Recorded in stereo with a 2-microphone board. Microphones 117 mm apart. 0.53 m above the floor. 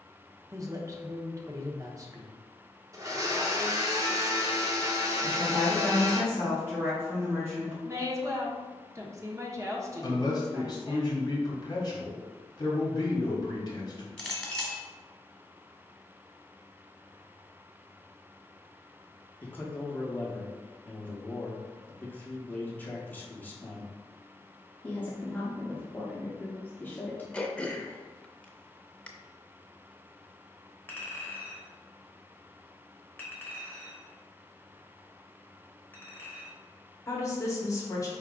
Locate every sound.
0.5 s a man speaking: 30° right (ahead or behind), 0.7 m
2.9 s a blender: 30° right (ahead or behind), 0.8 m
5.2 s a woman speaking: 20° right (ahead or behind), 1.9 m
7.8 s a woman speaking: 30° right (ahead or behind), 0.8 m
10.0 s a man speaking: 40° left (ahead or behind), 1.4 m
14.2 s a clink: 5° left (ahead or behind), 1.3 m
19.4 s a man speaking: 15° left (ahead or behind), 1.0 m
24.8 s a woman speaking: 15° left (ahead or behind), 0.9 m
27.3 s throat clearing: 10° left (ahead or behind), 0.5 m
30.9 s a clink: 20° left (ahead or behind), 1.1 m
37.1 s a woman speaking: 30° left (ahead or behind), 1.2 m